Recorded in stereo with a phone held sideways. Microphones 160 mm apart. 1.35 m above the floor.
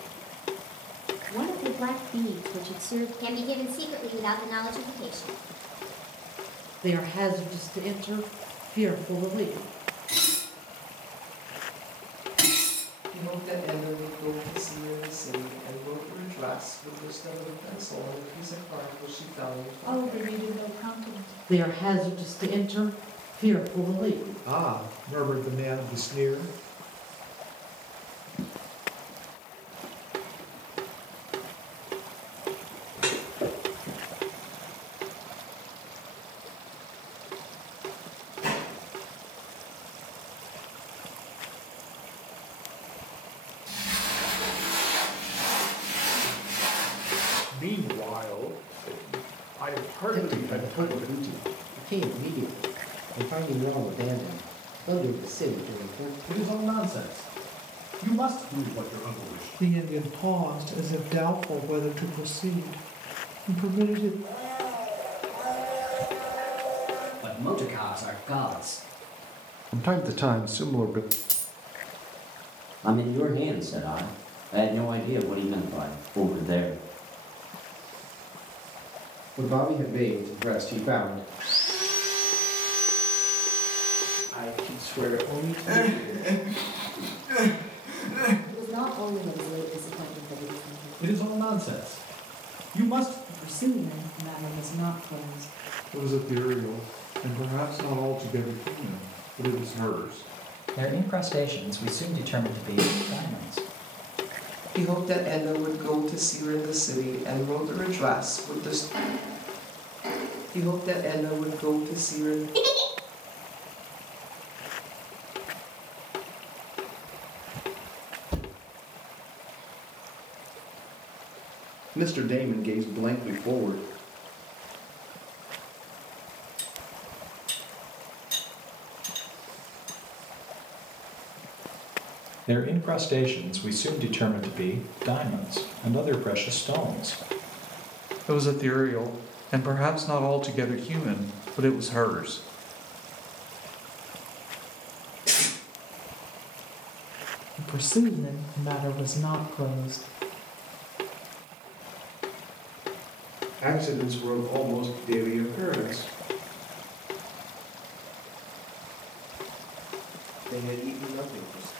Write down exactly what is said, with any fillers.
One of the black beads which had served can be given secretly without the knowledge of the patient. They are hazardous to enter, fearful to leave. He hoped that Emma would go to see her in the city and wrote her address with the stem of a pencil on a piece of card which she found in the Oh, they needed no prompting. They are hazardous to enter, fearful to leave. Ah, murmured the man of the sneer. Meanwhile, I hardly had time to duty. He came immediately, and finding Realm abandoned, plundered the city during four. It is all nonsense. You must do what your uncle wished. The Indian paused as if doubtful whether to proceed, and permitted it. But motor cars are gods. From time to time, similar but I'm in your hands, said I. I had no idea what he meant by over there. When Bobby had bathed and dressed, he found. I can swear it only to you. It was not only that his late disappointment that he was thinking. It is all nonsense. You must pursue then, the matter was not closed. It was ethereal, and perhaps not altogether human, but it was hers. Their incrustations we soon determined to be diamonds. He hoped that Edna would go to see her in the city and wrote her address with the. St- he hoped that Edna would go to see her. In- Mister Damon gazed blankly forward. Their incrustations we soon determined to be diamonds and other precious stones. It was ethereal, and perhaps not altogether human, but it was hers. For Susan, the matter was not closed. Accidents were of almost daily occurrence. They had eaten nothing.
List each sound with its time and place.
1.3 s a woman speaking: 10° left (ahead or behind), 0.9 m; by 3.1 s 60° right (ahead or behind), 0.5 m
3.2 s a woman speaking: 25° left (ahead or behind), 0.6 m
6.8 s a man speaking: 70° right (ahead or behind), 0.8 m
10.1 s dishes clattering: 70° right (ahead or behind), 2.5 m
13.1 s a woman speaking: 85° right, 1.5 m
19.9 s a woman speaking: 85° right, 1.3 m
21.5 s a man speaking: 15° right (ahead or behind), 1.1 m
24.4 s a man speaking: 80° right, 1.0 m
28.4 s footsteps: 30° left (ahead or behind), 1.5 m; by 34.0 s 50° right (ahead or behind), 3.5 m
33.0 s dripping: 10° right (ahead or behind), 1.1 m
38.4 s a gunshot: 70° right (ahead or behind), 2.5 m
43.7 s footsteps: 25° right (ahead or behind), 2 m; by 47.4 s 60° right (ahead or behind), 2.5 m
47.5 s a man speaking: 15° left (ahead or behind), 0.8 m
50.1 s a man speaking: 80° right, 0.9 m
56.3 s a man speaking: 40° right (ahead or behind), 1.0 m
59.6 s a woman speaking: 60° right (ahead or behind), 0.8 m
64.2 s a blender: 45° right (ahead or behind), 1.1 m
67.2 s a man speaking: 50° right (ahead or behind), 1.5 m
69.7 s a man speaking: 15° right (ahead or behind), 0.5 m
71.1 s a dropped coin: 20° left (ahead or behind), 0.6 m
72.8 s a man speaking: 25° right (ahead or behind), 1.1 m
79.4 s a man speaking: 50° right (ahead or behind), 1.8 m
81.4 s sawing: 50° right (ahead or behind), 1.9 m
84.3 s a man speaking: 40° right (ahead or behind), 1.6 m
85.7 s crying: 65° right (ahead or behind), 2 m
88.5 s a woman speaking: 65° right (ahead or behind), 1.7 m
91.0 s a man speaking: 40° right (ahead or behind), 0.9 m
93.3 s a woman speaking: 85° right, 2.5 m
95.9 s a woman speaking: 75° right (ahead or behind), 0.8 m
100.8 s a man speaking: 20° left (ahead or behind), 1.0 m
102.8 s a snare drum: 65° right (ahead or behind), 1.3 m
104.8 s a woman speaking: centre (ahead or behind), 1.4 m
108.9 s ticking: 70° right (ahead or behind), 2.5 m
110.5 s a woman speaking: 10° right (ahead or behind), 1.3 m
112.5 s a giggle: 70° right (ahead or behind), 3 m
118.3 s a thud: 35° right (ahead or behind), 1.5 m
122.0 s a man speaking: 55° right (ahead or behind), 0.8 m
126.6 s cutlery clinking: 60° right (ahead or behind), 3 m
132.5 s a man speaking: 70° right (ahead or behind), 1.0 m
138.3 s a woman speaking: 5° left (ahead or behind), 0.7 m
145.3 s tape being pulled: 50° right (ahead or behind), 2.5 m
147.6 s a woman speaking: 30° left (ahead or behind), 0.7 m
153.6 s a man speaking: 70° right (ahead or behind), 2 m
160.5 s a man speaking: 50° right (ahead or behind), 2 m